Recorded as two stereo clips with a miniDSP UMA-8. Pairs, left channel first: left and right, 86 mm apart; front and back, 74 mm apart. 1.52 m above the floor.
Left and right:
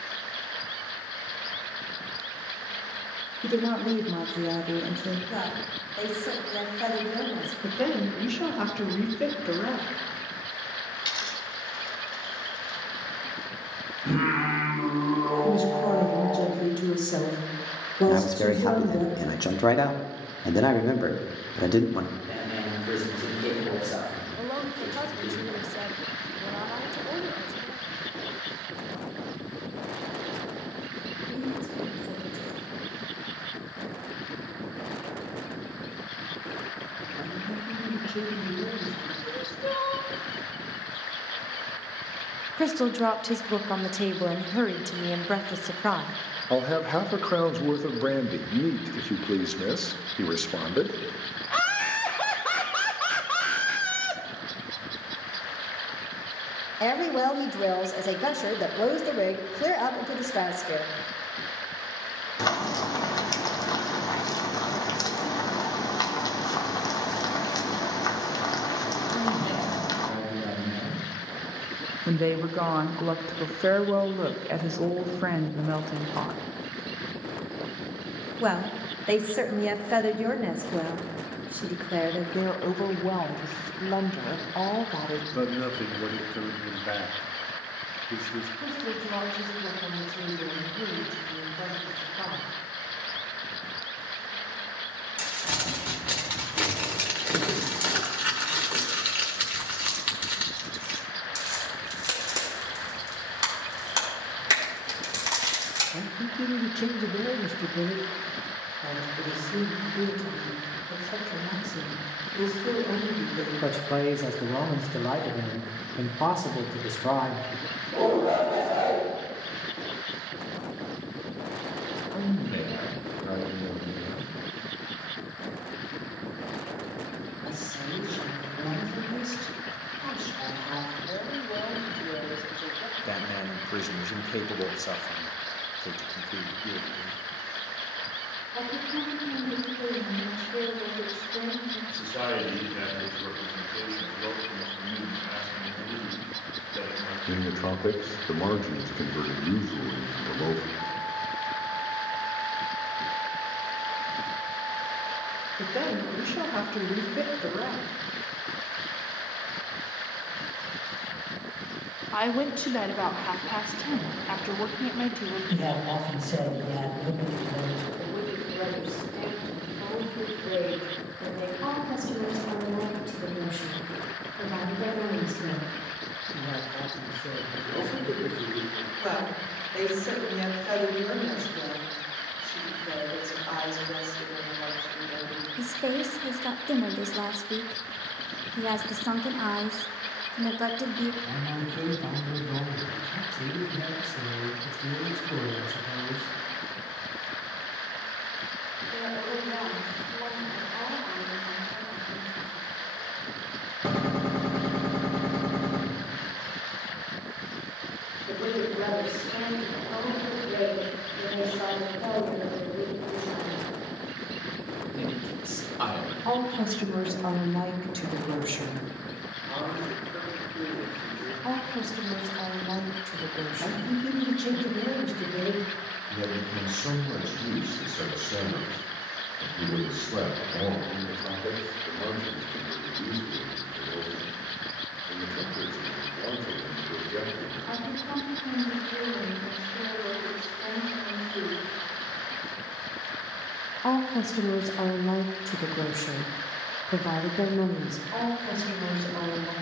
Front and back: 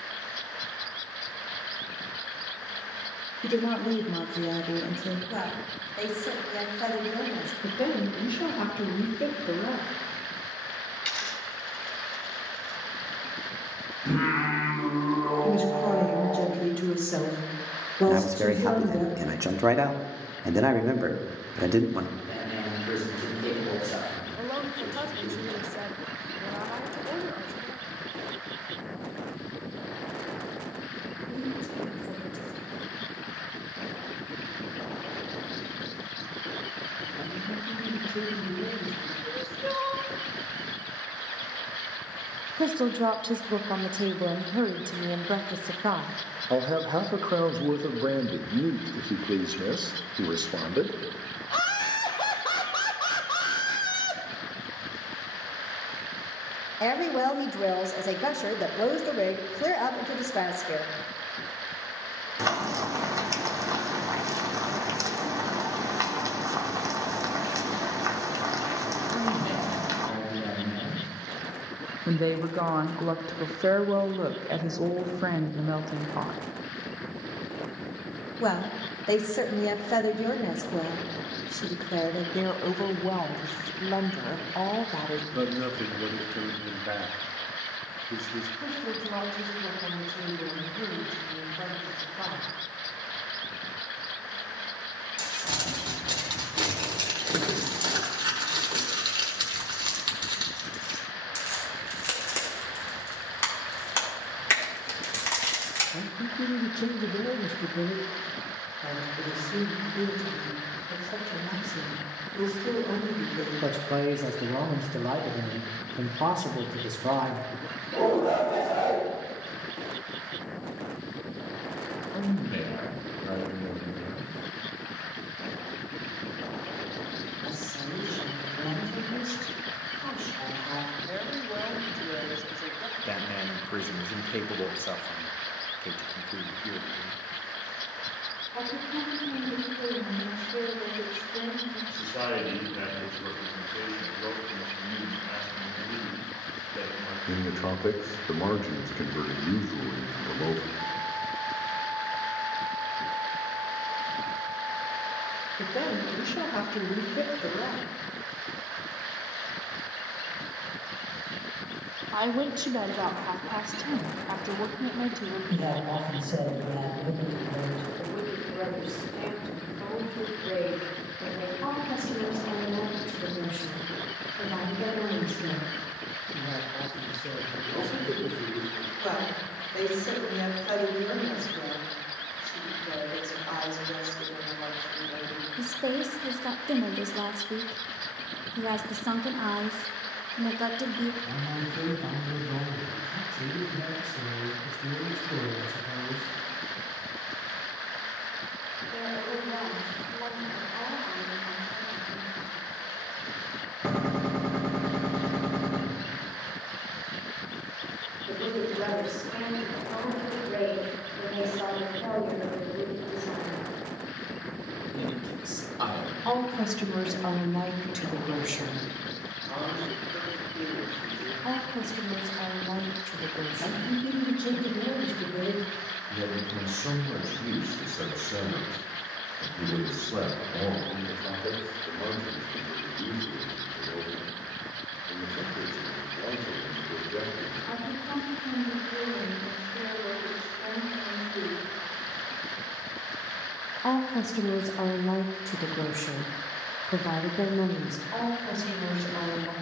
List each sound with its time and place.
3.4 s a woman speaking: 35° right, 0.7 m
5.3 s a woman speaking: 40° left, 1.9 m
7.6 s a woman speaking: straight ahead, 1.5 m
11.0 s a dropped coin: 65° left, 2.0 m
14.1 s singing: 50° right, 4 m
15.4 s a woman speaking: 70° left, 1.4 m
18.1 s a man speaking: 130° left, 0.6 m
22.2 s a man speaking: 35° right, 4 m
24.4 s a woman speaking: 135° right, 0.6 m
31.3 s a woman speaking: 65° right, 5 m
37.2 s a man speaking: 10° right, 3 m
39.2 s crying: 95° left, 0.9 m
42.6 s a woman speaking: straight behind, 0.5 m
46.5 s a man speaking: 175° left, 0.6 m
51.5 s laughter: 15° left, 0.8 m
56.8 s a woman speaking: 40° left, 0.7 m
62.4 s frying: 135° left, 0.7 m
69.1 s a man speaking: 55° right, 3 m
72.1 s a woman speaking: 145° right, 0.6 m
78.4 s a woman speaking: 20° right, 0.7 m
82.3 s a woman speaking: 50° left, 0.6 m
85.3 s a man speaking: 155° left, 0.5 m
88.6 s a woman speaking: 100° right, 1.9 m
95.2 s crumpling: 160° right, 1.3 m
101.3 s a crack: 55° right, 2.0 m
105.9 s a man speaking: 5° left, 0.6 m
108.8 s a woman speaking: 35° right, 2.5 m
113.6 s a man speaking: 165° left, 0.6 m
117.9 s a shout: 55° right, 4.5 m
122.1 s a man speaking: 40° left, 0.9 m
127.4 s a woman speaking: 60° right, 4.5 m
131.1 s a woman speaking: 85° left, 0.8 m
133.0 s a man speaking: 55° left, 0.6 m
138.5 s a woman speaking: 45° right, 3.5 m
141.9 s a man speaking: 20° right, 4.5 m
147.3 s a man speaking: 45° left, 0.9 m
150.8 s a flute: 130° right, 1.6 m
155.6 s a woman speaking: 30° right, 1.2 m
162.1 s a woman speaking: 165° left, 0.6 m
165.5 s a man speaking: 175° right, 1.3 m
168.0 s a woman speaking: 100° right, 3 m
171.6 s a woman speaking: 70° right, 3 m
176.3 s a man speaking: 65° left, 0.8 m
177.6 s a man speaking: 85° right, 3.5 m
179.0 s a woman speaking: 25° right, 3.5 m
185.6 s a woman speaking: 145° right, 0.6 m
191.2 s a man speaking: 150° right, 2.5 m
193.3 s a man speaking: 150° right, 2.5 m
198.9 s a woman speaking: 70° right, 3 m
203.8 s a gunshot: 85° right, 2.5 m
208.3 s a woman speaking: 75° right, 4 m
214.9 s a man speaking: 155° right, 1.5 m
216.2 s a woman speaking: 100° right, 1.2 m
219.5 s a man speaking: 80° right, 3.5 m
221.4 s a woman speaking: 140° right, 0.9 m
223.6 s a man speaking: straight ahead, 2.0 m
226.1 s a man speaking: 125° right, 1.7 m
230.9 s a man speaking: 30° right, 3 m
237.7 s a woman speaking: 25° right, 4 m
243.8 s a woman speaking: 45° left, 0.6 m
248.1 s a woman speaking: 80° right, 4.5 m